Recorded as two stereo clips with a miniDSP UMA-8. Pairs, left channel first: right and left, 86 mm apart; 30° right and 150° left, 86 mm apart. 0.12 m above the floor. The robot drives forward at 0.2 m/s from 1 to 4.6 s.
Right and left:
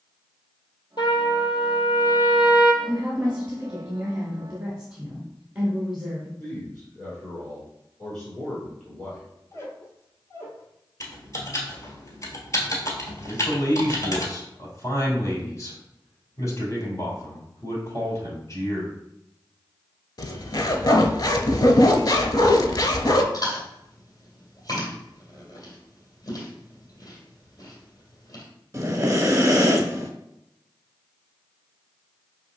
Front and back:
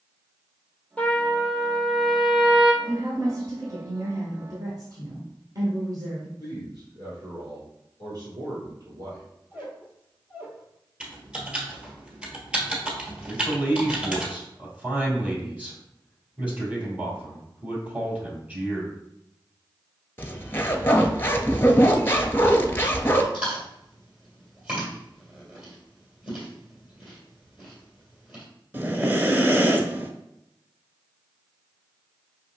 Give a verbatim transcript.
You have my certificate in your hand with the rest, you know, and will reserve. These, after all, are subordinate to life. It's a lady's voice, a fine lady's. Mister Higginbotham, who had called him, jeered.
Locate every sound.
1.0 s a trumpet: 105° right, 0.7 m; by 2.7 s 130° right, 0.8 m
2.8 s a woman speaking: 150° left, 1.3 m; by 6.3 s 160° left, 1.5 m
6.4 s a man speaking: 175° right, 2.5 m
9.5 s a squeak: 145° right, 1.2 m
11.0 s typing on a keyboard: 135° right, 1.0 m
13.3 s a man speaking: 140° right, 2.5 m
20.2 s a zipper: 85° right, 0.6 m
23.3 s chewing: 130° right, 2.0 m
28.7 s breathing: 100° left, 0.6 m